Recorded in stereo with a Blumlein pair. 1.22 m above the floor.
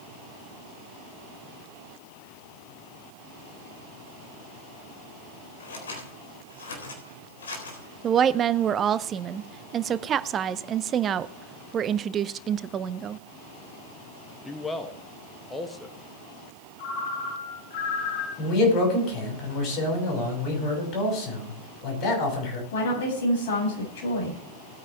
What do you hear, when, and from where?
5.6 s scissors: 70° left, 4 m
8.0 s a woman speaking: 25° right, 0.7 m
14.4 s a man speaking: 10° left, 1.8 m
16.8 s a ringtone: 50° left, 6.5 m
18.4 s a man speaking: 40° left, 7 m
22.7 s a woman speaking: 60° left, 8 m